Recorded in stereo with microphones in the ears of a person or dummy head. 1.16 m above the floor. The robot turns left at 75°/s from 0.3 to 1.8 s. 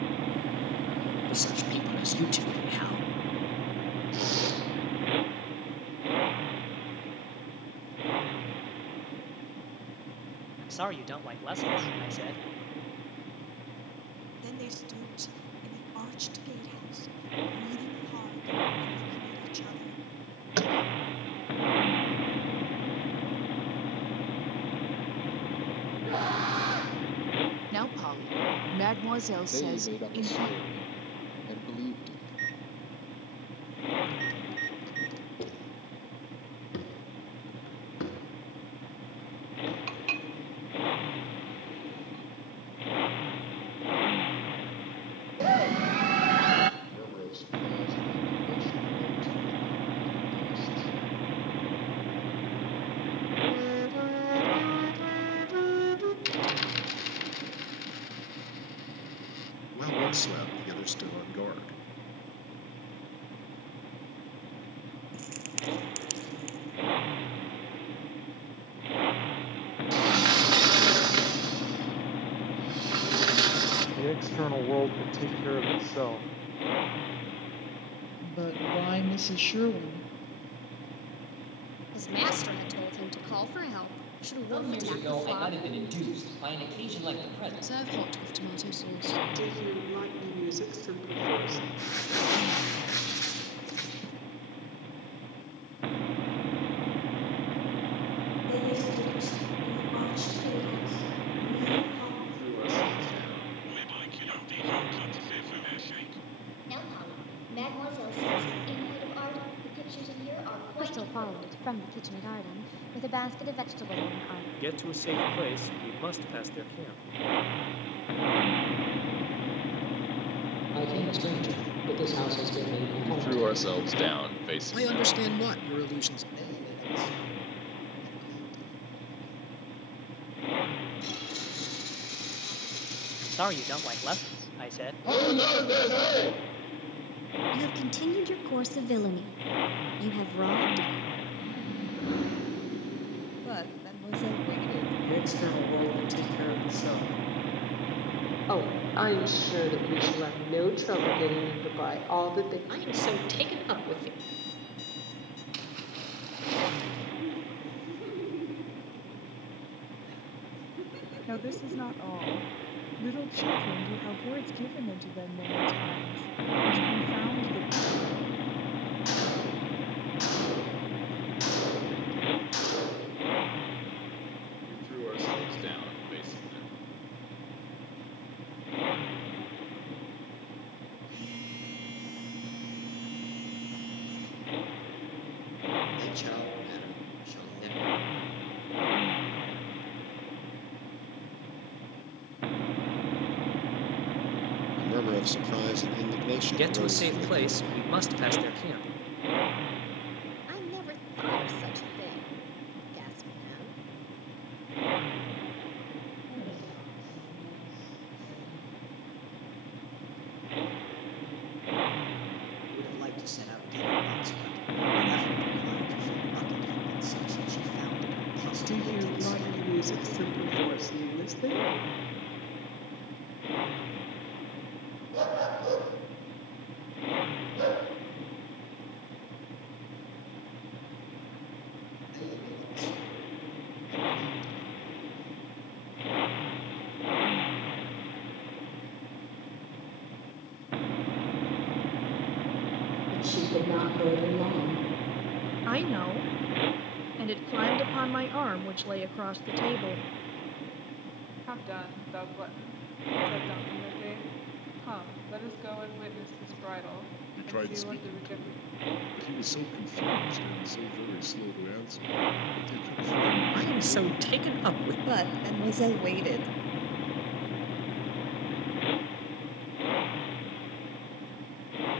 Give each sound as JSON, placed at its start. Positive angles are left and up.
{"t": 1.3, "sound": "a man speaking", "azimuth_deg": 140, "distance_m": 1.5}
{"t": 4.1, "sound": "a zipper", "side_deg": -70, "distance_m": 4.0}
{"t": 10.6, "sound": "a man speaking", "side_deg": 0, "distance_m": 1.2}
{"t": 14.4, "sound": "a woman speaking", "side_deg": -80, "distance_m": 2.0}
{"t": 20.6, "sound": "tapping", "side_deg": -70, "distance_m": 1.4}
{"t": 26.0, "sound": "a scream", "side_deg": -25, "distance_m": 3.0}
{"t": 27.7, "sound": "a woman speaking", "side_deg": -70, "distance_m": 0.8}
{"t": 29.5, "sound": "a man speaking", "side_deg": 30, "distance_m": 1.9}
{"t": 32.3, "sound": "a microwave", "side_deg": -70, "distance_m": 0.6}
{"t": 35.4, "sound": "footsteps", "side_deg": 40, "distance_m": 3.0}
{"t": 39.9, "sound": "dishes clattering", "side_deg": -35, "distance_m": 1.9}
{"t": 45.4, "sound": "a scream", "side_deg": -40, "distance_m": 0.7}
{"t": 46.8, "sound": "a man speaking", "side_deg": 30, "distance_m": 5.0}
{"t": 53.4, "sound": "a flute", "side_deg": -50, "distance_m": 0.9}
{"t": 56.2, "sound": "a dropped coin", "side_deg": 55, "distance_m": 0.8}
{"t": 59.8, "sound": "a man speaking", "side_deg": 60, "distance_m": 1.3}
{"t": 65.1, "sound": "a crack", "side_deg": -45, "distance_m": 1.8}
{"t": 69.9, "sound": "a sliding door", "side_deg": -20, "distance_m": 1.7}
{"t": 74.0, "sound": "a man speaking", "side_deg": 15, "distance_m": 0.5}
{"t": 78.2, "sound": "a woman speaking", "side_deg": 45, "distance_m": 1.3}
{"t": 81.9, "sound": "a woman speaking", "side_deg": 70, "distance_m": 1.4}
{"t": 84.5, "sound": "a man speaking", "side_deg": -40, "distance_m": 7.5}
{"t": 87.6, "sound": "a woman speaking", "side_deg": 70, "distance_m": 1.3}
{"t": 89.3, "sound": "a woman speaking", "side_deg": -80, "distance_m": 3.5}
{"t": 91.8, "sound": "crumpling", "side_deg": 10, "distance_m": 5.0}
{"t": 98.5, "sound": "a woman speaking", "side_deg": 80, "distance_m": 7.0}
{"t": 102.2, "sound": "a man speaking", "side_deg": -80, "distance_m": 3.5}
{"t": 103.7, "sound": "whispering", "side_deg": -30, "distance_m": 0.7}
{"t": 106.7, "sound": "a woman speaking", "side_deg": 40, "distance_m": 6.5}
{"t": 110.8, "sound": "a woman speaking", "side_deg": 15, "distance_m": 1.4}
{"t": 114.5, "sound": "a man speaking", "side_deg": 15, "distance_m": 0.7}
{"t": 120.7, "sound": "a man speaking", "side_deg": 25, "distance_m": 4.0}
{"t": 123.0, "sound": "a man speaking", "side_deg": 0, "distance_m": 1.2}
{"t": 124.7, "sound": "a man speaking", "side_deg": 55, "distance_m": 0.6}
{"t": 126.3, "sound": "a man speaking", "side_deg": 70, "distance_m": 6.0}
{"t": 131.0, "sound": "a blender", "side_deg": 60, "distance_m": 6.5}
{"t": 133.2, "sound": "a man speaking", "side_deg": 0, "distance_m": 0.5}
{"t": 135.0, "sound": "a shout", "side_deg": 30, "distance_m": 1.7}
{"t": 137.5, "sound": "a woman speaking", "side_deg": 60, "distance_m": 1.3}
{"t": 141.3, "sound": "a whoosh", "side_deg": 25, "distance_m": 7.5}
{"t": 143.4, "sound": "a woman speaking", "side_deg": 20, "distance_m": 1.1}
{"t": 145.0, "sound": "a man speaking", "side_deg": 65, "distance_m": 2.5}
{"t": 148.5, "sound": "a woman speaking", "side_deg": 20, "distance_m": 3.0}
{"t": 152.7, "sound": "a woman speaking", "side_deg": -50, "distance_m": 4.0}
{"t": 154.2, "sound": "an alarm clock", "side_deg": 80, "distance_m": 6.0}
{"t": 155.5, "sound": "a splash", "side_deg": -45, "distance_m": 5.5}
{"t": 157.2, "sound": "laughter", "side_deg": -55, "distance_m": 4.0}
{"t": 161.3, "sound": "a woman speaking", "side_deg": 20, "distance_m": 0.6}
{"t": 167.7, "sound": "a gunshot", "side_deg": 75, "distance_m": 8.5}
{"t": 174.7, "sound": "a man speaking", "side_deg": -5, "distance_m": 3.5}
{"t": 181.1, "sound": "a phone buzzing", "side_deg": -25, "distance_m": 7.5}
{"t": 186.0, "sound": "a man speaking", "side_deg": 65, "distance_m": 4.5}
{"t": 194.8, "sound": "a man speaking", "side_deg": -30, "distance_m": 0.7}
{"t": 196.5, "sound": "a man speaking", "side_deg": -70, "distance_m": 1.6}
{"t": 200.5, "sound": "a woman speaking", "side_deg": -15, "distance_m": 1.2}
{"t": 206.3, "sound": "a woman speaking", "side_deg": 40, "distance_m": 10.0}
{"t": 212.7, "sound": "a man speaking", "side_deg": -80, "distance_m": 2.5}
{"t": 218.7, "sound": "a woman speaking", "side_deg": 50, "distance_m": 2.0}
{"t": 225.1, "sound": "a dog barking", "side_deg": -70, "distance_m": 9.0}
{"t": 232.1, "sound": "a man speaking", "side_deg": 80, "distance_m": 8.0}
{"t": 243.1, "sound": "a woman speaking", "side_deg": -40, "distance_m": 4.5}
{"t": 245.7, "sound": "a woman speaking", "side_deg": -5, "distance_m": 0.7}
{"t": 251.5, "sound": "a woman speaking", "side_deg": -10, "distance_m": 2.5}
{"t": 257.4, "sound": "a man speaking", "side_deg": 70, "distance_m": 1.0}
{"t": 263.5, "sound": "a woman speaking", "side_deg": -60, "distance_m": 0.8}
{"t": 265.1, "sound": "a woman speaking", "side_deg": -50, "distance_m": 1.7}